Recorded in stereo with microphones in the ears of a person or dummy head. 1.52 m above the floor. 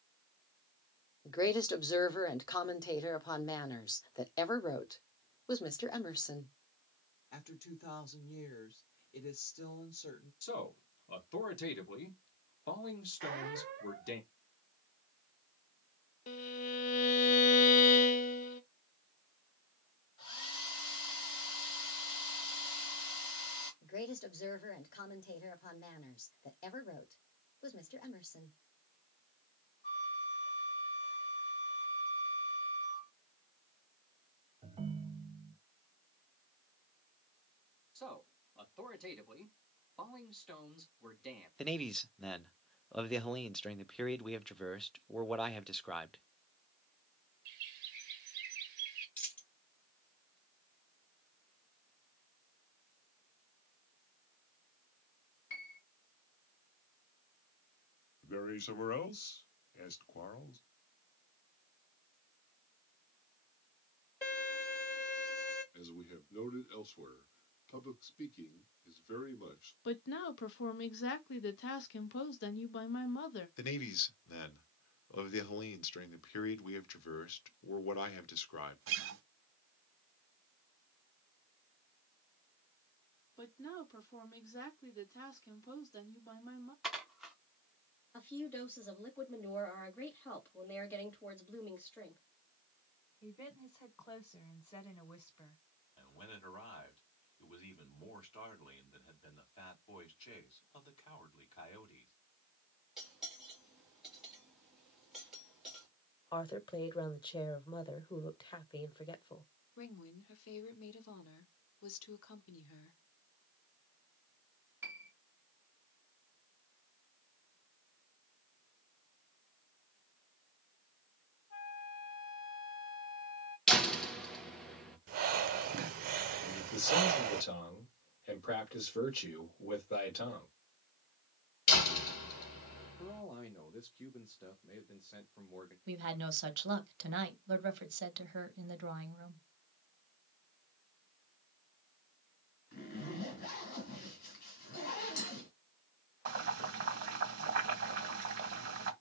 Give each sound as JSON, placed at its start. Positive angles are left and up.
{"t": 1.2, "sound": "a woman speaking", "side_deg": 20, "distance_m": 0.6}
{"t": 7.3, "sound": "a woman speaking", "side_deg": 50, "distance_m": 0.7}
{"t": 10.4, "sound": "a man speaking", "side_deg": 55, "distance_m": 1.2}
{"t": 13.2, "sound": "a squeak", "side_deg": -40, "distance_m": 0.5}
{"t": 16.3, "sound": "a violin", "side_deg": 40, "distance_m": 0.7}
{"t": 20.2, "sound": "a hair dryer", "side_deg": 30, "distance_m": 3.0}
{"t": 23.8, "sound": "a woman speaking", "side_deg": 45, "distance_m": 0.8}
{"t": 29.8, "sound": "a flute", "side_deg": 30, "distance_m": 1.2}
{"t": 34.6, "sound": "a ringtone", "side_deg": -25, "distance_m": 0.7}
{"t": 38.0, "sound": "a man speaking", "side_deg": 5, "distance_m": 1.9}
{"t": 41.6, "sound": "a man speaking", "side_deg": 5, "distance_m": 0.5}
{"t": 47.5, "sound": "a bird", "side_deg": -45, "distance_m": 1.1}
{"t": 49.2, "sound": "a dropped coin", "side_deg": 10, "distance_m": 1.8}
{"t": 55.5, "sound": "a piano", "side_deg": 35, "distance_m": 1.1}
{"t": 58.2, "sound": "a man speaking", "side_deg": 50, "distance_m": 0.9}
{"t": 64.2, "sound": "a violin", "side_deg": 15, "distance_m": 3.0}
{"t": 65.7, "sound": "a man speaking", "side_deg": 55, "distance_m": 2.5}
{"t": 69.8, "sound": "a woman speaking", "side_deg": 60, "distance_m": 0.5}
{"t": 73.6, "sound": "a man speaking", "side_deg": 80, "distance_m": 1.0}
{"t": 78.9, "sound": "a guitar", "side_deg": -70, "distance_m": 0.9}
{"t": 83.4, "sound": "a woman speaking", "side_deg": 20, "distance_m": 3.0}
{"t": 86.8, "sound": "dishes clattering", "side_deg": 0, "distance_m": 0.5}
{"t": 88.1, "sound": "a woman speaking", "side_deg": 10, "distance_m": 2.5}
{"t": 93.2, "sound": "a woman speaking", "side_deg": 25, "distance_m": 1.0}
{"t": 96.0, "sound": "a man speaking", "side_deg": 35, "distance_m": 3.0}
{"t": 103.0, "sound": "cutlery clinking", "side_deg": 0, "distance_m": 2.0}
{"t": 106.3, "sound": "a woman speaking", "side_deg": 25, "distance_m": 0.8}
{"t": 109.8, "sound": "a woman speaking", "side_deg": 80, "distance_m": 0.9}
{"t": 114.8, "sound": "a piano", "side_deg": -10, "distance_m": 1.0}
{"t": 121.5, "sound": "a flute", "side_deg": 65, "distance_m": 1.1}
{"t": 123.7, "sound": "a door slam", "side_deg": 5, "distance_m": 1.0}
{"t": 125.1, "sound": "breathing", "side_deg": -45, "distance_m": 0.5}
{"t": 126.4, "sound": "a man speaking", "side_deg": 40, "distance_m": 2.5}
{"t": 131.7, "sound": "a door slam", "side_deg": 45, "distance_m": 2.5}
{"t": 133.0, "sound": "a man speaking", "side_deg": 15, "distance_m": 1.2}
{"t": 135.9, "sound": "a woman speaking", "side_deg": -60, "distance_m": 1.5}
{"t": 142.7, "sound": "a zipper", "side_deg": 45, "distance_m": 2.0}
{"t": 146.2, "sound": "boiling", "side_deg": -45, "distance_m": 1.8}